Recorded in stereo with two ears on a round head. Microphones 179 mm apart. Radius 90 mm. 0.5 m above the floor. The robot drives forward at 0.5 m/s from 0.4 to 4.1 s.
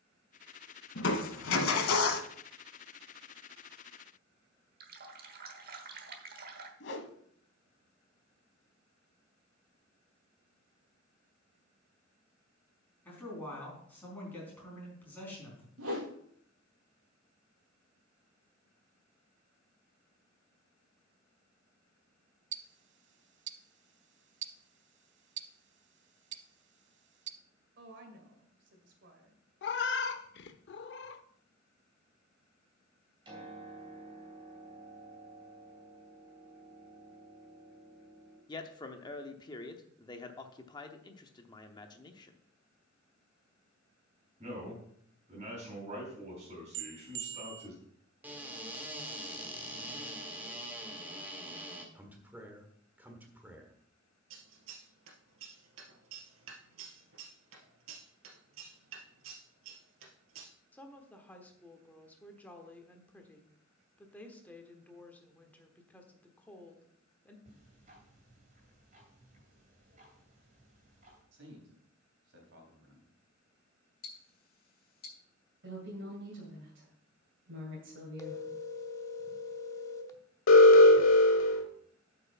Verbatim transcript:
After a while, someone gets permanent possession of them. "Oh, I know," said the squire. Yet from an early period they had occupied and interested my imagination. No, the National Rifle Association stopped his Come to prayer, come to prayer. Some of the high school girls were jolly and pretty, but they stayed indoors in winter because of the cold and Sing it, said Father Brown. There'll be no need of that, murmured Sylvia.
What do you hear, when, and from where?
0.9 s crushing: 60° left (ahead or behind), 1.3 m; by 2.3 s 85° left, 1.1 m
4.8 s a running tap: 45° right (ahead or behind), 1.1 m
6.8 s a whoosh: 60° left (ahead or behind), 1.0 m
13.1 s a man speaking: 10° left (ahead or behind), 4 m
15.8 s a whoosh: 80° right, 2.5 m
22.5 s ticking: 60° right (ahead or behind), 0.8 m
27.8 s a woman speaking: 60° right (ahead or behind), 2 m
29.6 s a cat meowing: 55° left (ahead or behind), 0.6 m
33.2 s a piano: 25° right (ahead or behind), 4 m
38.5 s a man speaking: 20° left (ahead or behind), 0.8 m
44.4 s a man speaking: 25° right (ahead or behind), 3.5 m
46.7 s a bell: 60° right (ahead or behind), 0.5 m
48.2 s a cupboard door: 10° right (ahead or behind), 1.5 m
52.0 s a man speaking: 10° right (ahead or behind), 1.5 m
54.3 s scissors: 70° right (ahead or behind), 2.5 m
60.7 s a woman speaking: 10° left (ahead or behind), 1.3 m
67.5 s ticking: 40° right (ahead or behind), 3 m
71.3 s a man speaking: 70° right (ahead or behind), 3.5 m
74.0 s ticking: 50° left (ahead or behind), 1.7 m
75.6 s a woman speaking: 60° right (ahead or behind), 2.5 m
78.2 s a phone ringing: 15° left (ahead or behind), 0.7 m
80.5 s an alarm: 75° left (ahead or behind), 1.4 m